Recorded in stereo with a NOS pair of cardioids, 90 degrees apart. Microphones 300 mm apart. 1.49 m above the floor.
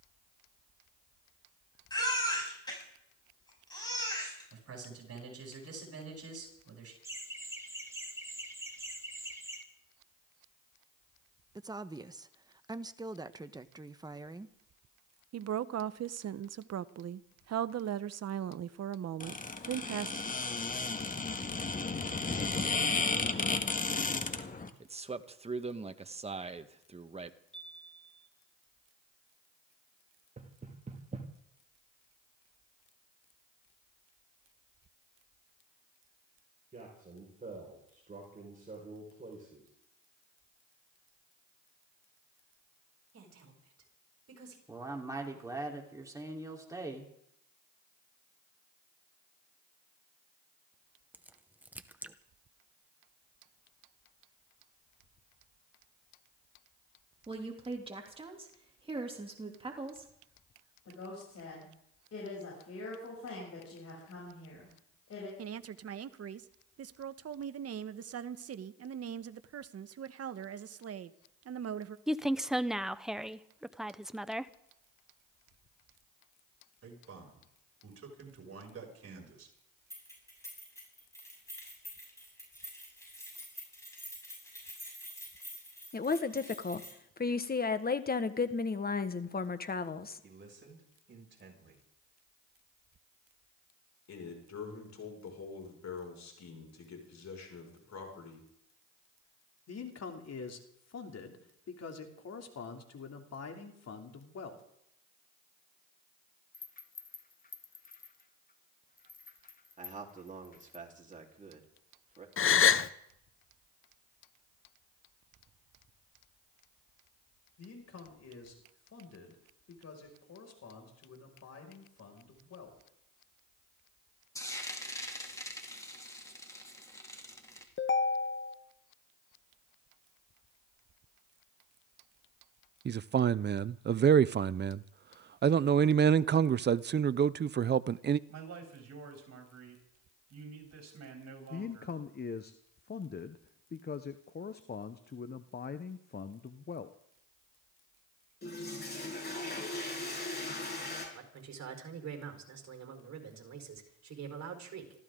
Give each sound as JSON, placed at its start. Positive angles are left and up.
{"t": 1.9, "sound": "a baby crying", "azimuth_deg": 15, "distance_m": 9.0}
{"t": 4.5, "sound": "a man speaking", "azimuth_deg": -50, "distance_m": 10.0}
{"t": 7.0, "sound": "laughter", "azimuth_deg": -10, "distance_m": 1.5}
{"t": 11.6, "sound": "a woman speaking", "azimuth_deg": -10, "distance_m": 1.1}
{"t": 15.3, "sound": "a woman speaking", "azimuth_deg": -55, "distance_m": 0.9}
{"t": 19.2, "sound": "a squeak", "azimuth_deg": 25, "distance_m": 1.6}
{"t": 24.8, "sound": "a man speaking", "azimuth_deg": -20, "distance_m": 1.4}
{"t": 27.5, "sound": "a chime", "azimuth_deg": 0, "distance_m": 5.0}
{"t": 30.4, "sound": "knocking", "azimuth_deg": -25, "distance_m": 2.5}
{"t": 36.7, "sound": "a man speaking", "azimuth_deg": -25, "distance_m": 5.0}
{"t": 43.1, "sound": "a woman speaking", "azimuth_deg": -50, "distance_m": 7.5}
{"t": 44.7, "sound": "a man speaking", "azimuth_deg": -10, "distance_m": 4.0}
{"t": 51.1, "sound": "a crack", "azimuth_deg": -5, "distance_m": 1.0}
{"t": 57.3, "sound": "a woman speaking", "azimuth_deg": -15, "distance_m": 3.0}
{"t": 60.9, "sound": "a woman speaking", "azimuth_deg": 55, "distance_m": 8.0}
{"t": 65.4, "sound": "a woman speaking", "azimuth_deg": -50, "distance_m": 1.2}
{"t": 72.1, "sound": "a woman speaking", "azimuth_deg": 0, "distance_m": 0.9}
{"t": 76.8, "sound": "a man speaking", "azimuth_deg": -50, "distance_m": 6.5}
{"t": 79.9, "sound": "keys jangling", "azimuth_deg": 10, "distance_m": 8.0}
{"t": 85.9, "sound": "a woman speaking", "azimuth_deg": 30, "distance_m": 1.5}
{"t": 90.2, "sound": "a man speaking", "azimuth_deg": -35, "distance_m": 6.5}
{"t": 94.1, "sound": "a man speaking", "azimuth_deg": 55, "distance_m": 6.0}
{"t": 99.7, "sound": "a man speaking", "azimuth_deg": 55, "distance_m": 3.0}
{"t": 106.5, "sound": "a rattle", "azimuth_deg": 25, "distance_m": 1.2}
{"t": 109.8, "sound": "a man speaking", "azimuth_deg": -25, "distance_m": 4.0}
{"t": 112.4, "sound": "a gasp", "azimuth_deg": 40, "distance_m": 0.9}
{"t": 117.6, "sound": "a man speaking", "azimuth_deg": 55, "distance_m": 6.0}
{"t": 124.3, "sound": "frying", "azimuth_deg": 10, "distance_m": 2.5}
{"t": 127.8, "sound": "a ringtone", "azimuth_deg": 40, "distance_m": 1.1}
{"t": 132.8, "sound": "a man speaking", "azimuth_deg": -35, "distance_m": 0.6}
{"t": 138.3, "sound": "a man speaking", "azimuth_deg": -55, "distance_m": 8.0}
{"t": 141.5, "sound": "a man speaking", "azimuth_deg": 30, "distance_m": 0.9}
{"t": 148.4, "sound": "a toilet flushing", "azimuth_deg": 30, "distance_m": 7.0}
{"t": 151.2, "sound": "a man speaking", "azimuth_deg": -55, "distance_m": 4.5}